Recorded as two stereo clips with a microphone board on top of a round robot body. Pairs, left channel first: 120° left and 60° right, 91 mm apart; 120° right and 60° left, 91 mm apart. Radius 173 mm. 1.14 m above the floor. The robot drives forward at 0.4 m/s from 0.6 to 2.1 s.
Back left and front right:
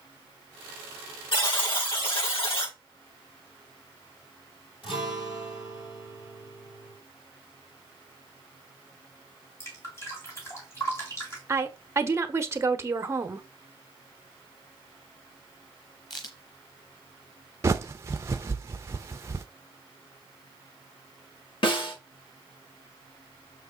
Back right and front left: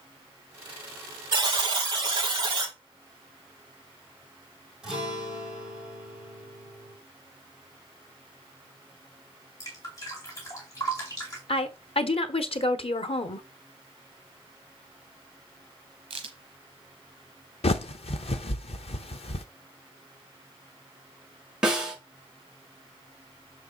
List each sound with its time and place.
1.3 s a buzzer: 95° left, 4 m; by 2.7 s 100° left, 4 m
4.8 s a guitar: 140° left, 7 m
9.6 s dripping: 175° right, 2 m
11.5 s a woman speaking: 120° right, 1.2 m
16.1 s a crack: 75° left, 0.7 m
17.6 s a bird: 120° right, 0.7 m
21.6 s a snare drum: 140° left, 2.5 m